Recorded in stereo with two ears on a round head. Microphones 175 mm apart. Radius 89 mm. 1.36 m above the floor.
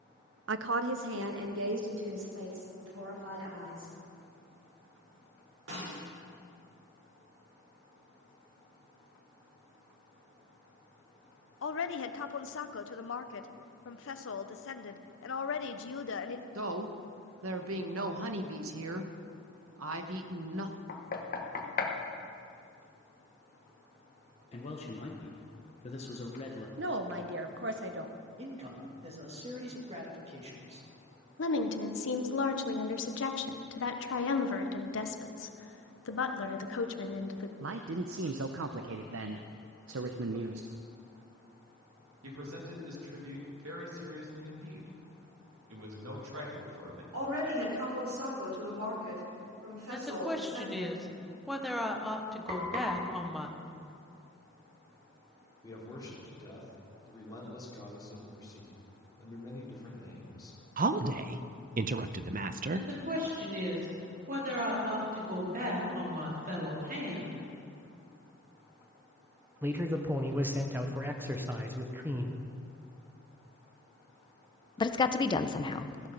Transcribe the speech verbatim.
I caught his hand and gazed into his face with horrified eyes. Already had Tapon-Sako to the market from Fesol descended, and already Giuda and it... Though, there being no honeybees here, I've eaten nothing. And well she might be, for this was a red letter. No, my dear, of course I don't. Income is a series of gratifications. Leamington seems largely under subjection to that triumvirate of despots. The butler, the coachman, and the... Life didn't seem so complicated then, Sir Richmond mused. He presented this tribute very seriously indeed. It was no trifle for him. Already had Tapon-Sako to the market. And the question is whether I ought to go back on my... We have worshipped death, the relentless goddess of mercy, under many different names. Holiday, interrupted the master. And the question is whether I ought to go back on my fellow hand. Later the pony was sent out for exercise with Cream. But it's got to be done somehow.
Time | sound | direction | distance
0.5 | a woman speaking | 60° right (ahead or behind) | 0.5 m
5.7 | a snare drum | 70° right (ahead or behind) | 5.5 m
11.6 | a woman speaking | 70° left (ahead or behind) | 0.7 m
16.6 | a woman speaking | 80° right | 1.0 m
20.9 | knocking | 50° left (ahead or behind) | 1.1 m
24.5 | a man speaking | 30° left (ahead or behind) | 1.0 m
26.8 | a woman speaking | 60° right (ahead or behind) | 1.0 m
28.4 | a man speaking | 35° right (ahead or behind) | 2 m
31.4 | a woman speaking | 70° left (ahead or behind) | 1.0 m
37.6 | a man speaking | 70° right (ahead or behind) | 0.6 m
42.2 | a man speaking | 80° right | 2.5 m
47.1 | a woman speaking | 90° right | 4 m
49.9 | a woman speaking | centre (ahead or behind) | 1.1 m
52.5 | frying | 45° right (ahead or behind) | 2.5 m
55.6 | a man speaking | 20° left (ahead or behind) | 3 m
60.8 | a woman speaking | 45° right (ahead or behind) | 0.5 m
62.7 | a woman speaking | 50° right (ahead or behind) | 3 m
69.6 | a man speaking | 10° right (ahead or behind) | 0.8 m
74.8 | a woman speaking | 25° left (ahead or behind) | 0.6 m